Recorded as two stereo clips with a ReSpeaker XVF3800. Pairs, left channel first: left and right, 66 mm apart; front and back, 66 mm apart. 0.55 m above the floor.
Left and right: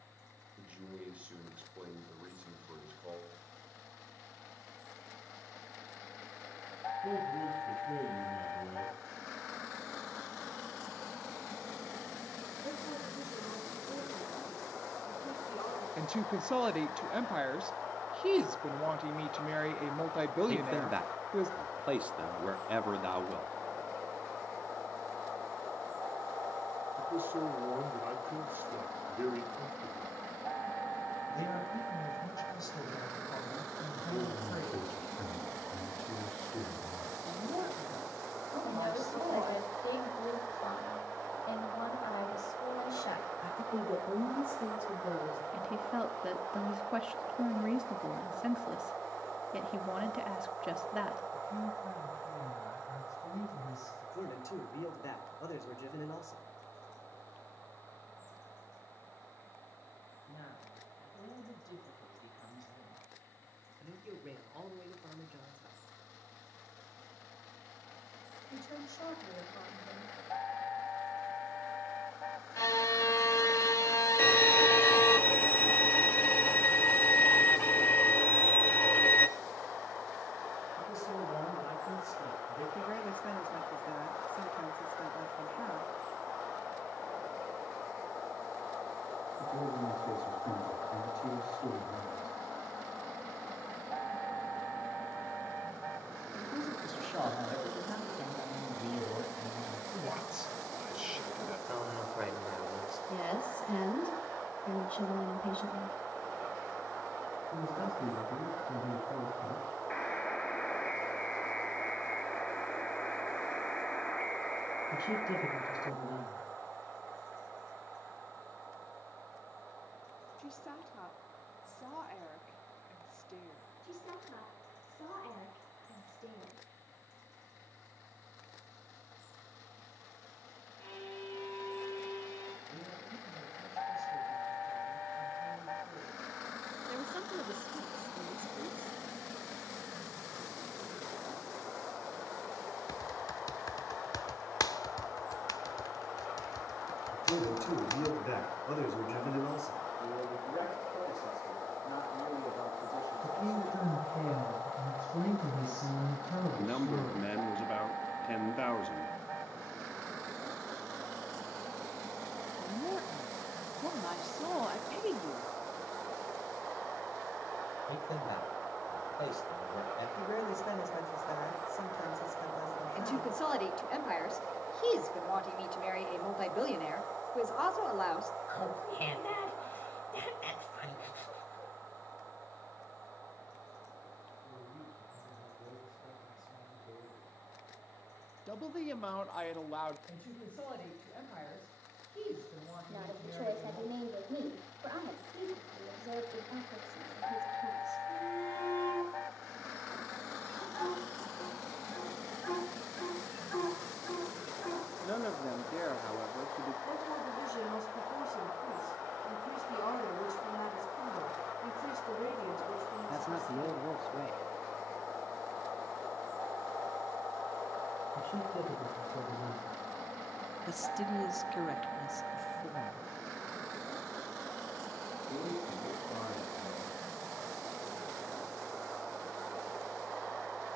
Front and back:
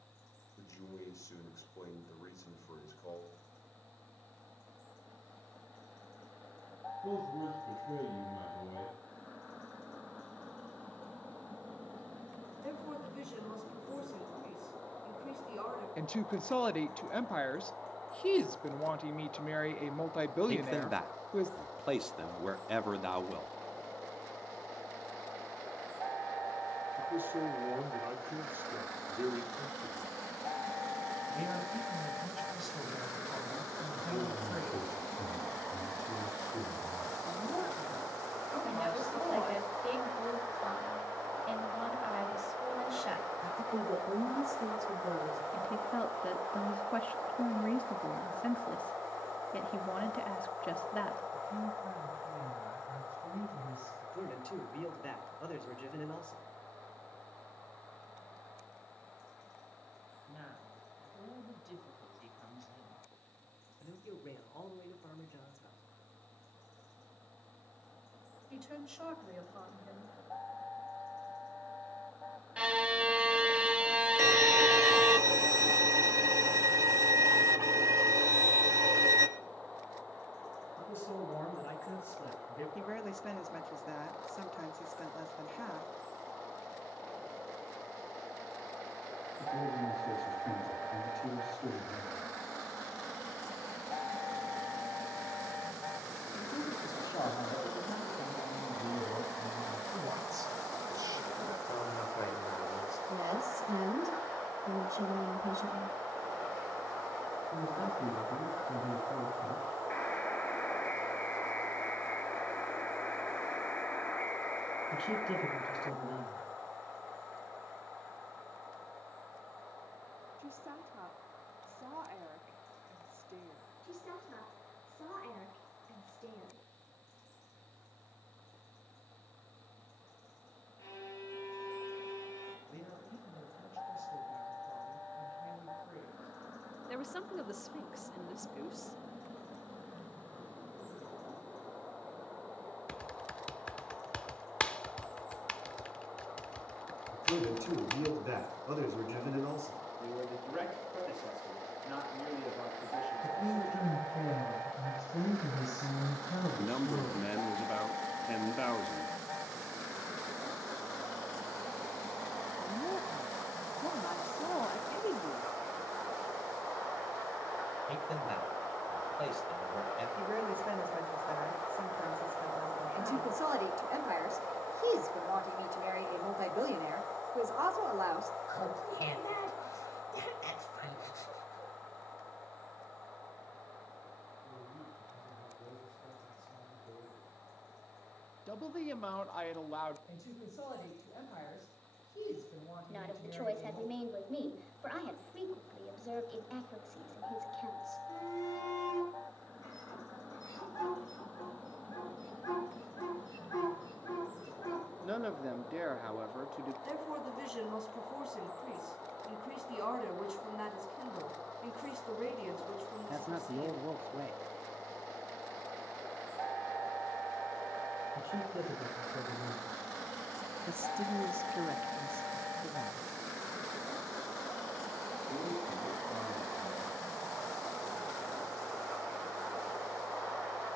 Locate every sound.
0.6 s a man speaking: 20° right, 2.5 m
7.0 s a man speaking: 25° left, 8 m
12.6 s a woman speaking: 100° left, 5 m
16.0 s a woman speaking: 35° right, 0.6 m
20.5 s a man speaking: 120° right, 0.6 m
27.0 s a man speaking: 135° right, 1.3 m
31.3 s a man speaking: 90° left, 4.5 m
34.0 s a man speaking: 20° left, 5.5 m
37.2 s a woman speaking: 70° right, 2.5 m
38.6 s a woman speaking: 95° left, 3 m
43.4 s a woman speaking: 160° right, 2.5 m
45.5 s a woman speaking: 30° right, 0.9 m
51.3 s a woman speaking: 120° left, 3 m
54.0 s a man speaking: 70° left, 1.9 m
60.3 s a woman speaking: 95° left, 4 m
63.8 s a man speaking: 25° right, 2 m
68.5 s a woman speaking: 100° left, 2.5 m
72.6 s a violin: 110° left, 0.5 m
74.2 s a violin: 150° left, 0.9 m
80.8 s a man speaking: 55° left, 5 m
82.8 s a woman speaking: 80° left, 1.2 m
89.4 s a man speaking: 75° left, 7.5 m
96.3 s a man speaking: 5° left, 3.5 m
99.9 s a man speaking: 170° right, 3 m
101.7 s a man speaking: 10° right, 2.5 m
103.1 s a woman speaking: 160° left, 3.5 m
107.5 s a man speaking: 60° left, 8.5 m
109.9 s a buzzer: 30° left, 0.5 m
114.9 s a man speaking: 80° left, 7 m
120.4 s a woman speaking: 165° left, 1.1 m
123.8 s a woman speaking: 70° left, 8.5 m
130.8 s a violin: 40° left, 4.5 m
132.7 s a man speaking: 50° left, 8.5 m
136.9 s a woman speaking: 85° right, 0.6 m
142.9 s typing on a keyboard: 70° left, 0.5 m
147.1 s a man speaking: 135° left, 5 m
150.0 s a man speaking: 95° left, 6 m
153.2 s a woman speaking: 30° left, 4 m
156.5 s a man speaking: 55° left, 1.0 m
162.6 s a woman speaking: straight ahead, 0.7 m
167.9 s a man speaking: 80° left, 2.5 m
170.2 s a woman speaking: 125° left, 2.5 m
172.9 s a woman speaking: 165° left, 1.7 m
178.5 s laughter: 30° left, 3 m
184.4 s a man speaking: 75° left, 9 m
188.5 s a woman speaking: 40° left, 0.6 m
190.1 s a woman speaking: 20° left, 3 m
192.9 s a woman speaking: 90° right, 3 m
198.1 s a shout: 30° left, 9 m
205.0 s a man speaking: 120° left, 0.9 m
206.8 s a woman speaking: 100° left, 3.5 m
213.1 s a man speaking: straight behind, 0.6 m
218.2 s a man speaking: 140° left, 2.5 m
220.7 s a woman speaking: 175° left, 1.0 m
225.3 s a man speaking: 65° left, 9.5 m